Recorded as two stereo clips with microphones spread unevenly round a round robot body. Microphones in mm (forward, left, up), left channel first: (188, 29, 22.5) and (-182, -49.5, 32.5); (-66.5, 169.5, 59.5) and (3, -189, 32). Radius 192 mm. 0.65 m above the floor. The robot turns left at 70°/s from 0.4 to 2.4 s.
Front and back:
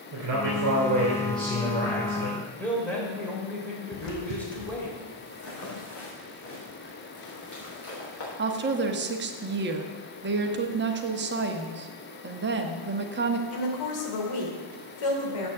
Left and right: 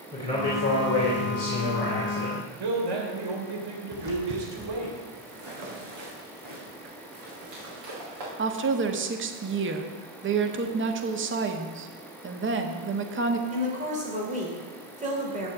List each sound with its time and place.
0.1 s a man speaking: 165° left, 3 m; by 2.4 s 25° left, 3 m
2.6 s a man speaking: 75° right, 3 m
3.9 s footsteps: 35° right, 2 m; by 8.3 s 45° right, 5.5 m
8.4 s a woman speaking: 115° right, 1.0 m
13.5 s a woman speaking: 10° right, 2.5 m